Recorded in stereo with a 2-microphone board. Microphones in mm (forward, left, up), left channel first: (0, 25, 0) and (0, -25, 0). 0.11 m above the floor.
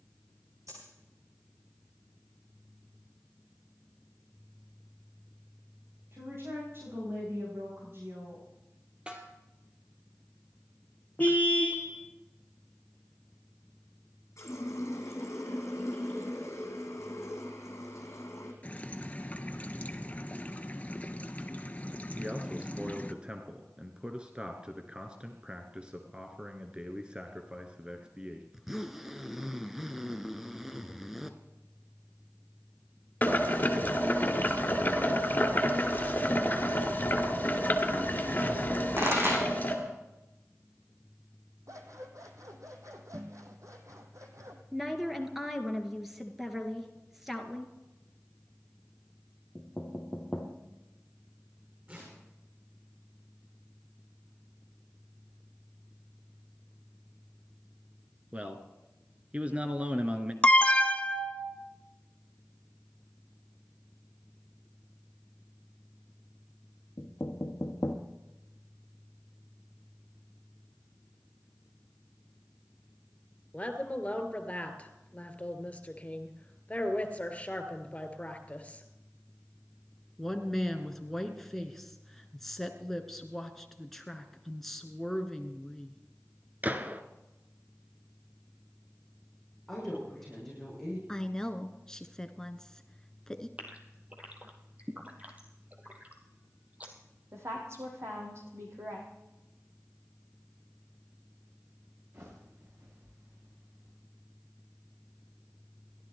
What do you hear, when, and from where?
0.7 s a dropped coin: 90° right, 10 m
6.1 s a woman speaking: 50° right (ahead or behind), 9 m
9.1 s a snare drum: 20° right (ahead or behind), 3 m
11.2 s a car horn: 25° left (ahead or behind), 3.5 m
14.4 s a running tap: 60° left (ahead or behind), 3.5 m
18.6 s dripping: 30° left (ahead or behind), 1.1 m
22.1 s a man speaking: 20° right (ahead or behind), 1.4 m
28.5 s a zipper: 5° right (ahead or behind), 1.2 m
33.2 s boiling: 35° left (ahead or behind), 2.0 m
39.0 s a pop: 50° right (ahead or behind), 6 m
41.7 s scissors: 75° right (ahead or behind), 2.5 m
44.7 s a woman speaking: 5° right (ahead or behind), 1.8 m
49.5 s knocking: centre (ahead or behind), 2.5 m
51.9 s tearing paper: 35° right (ahead or behind), 7.5 m
58.3 s a man speaking: 25° right (ahead or behind), 1.5 m
60.4 s an alarm: 25° left (ahead or behind), 0.8 m
67.0 s knocking: 55° left (ahead or behind), 2 m
73.5 s a woman speaking: 25° left (ahead or behind), 1.9 m
80.2 s a woman speaking: 5° left (ahead or behind), 1.7 m
86.6 s a gunshot: 35° right (ahead or behind), 1.1 m
89.7 s a woman speaking: 5° left (ahead or behind), 7 m
91.1 s a woman speaking: 10° left (ahead or behind), 1.0 m
93.6 s a gasp: 30° right (ahead or behind), 2 m
97.3 s a woman speaking: 60° right (ahead or behind), 5 m
102.1 s a bird: 55° right (ahead or behind), 8 m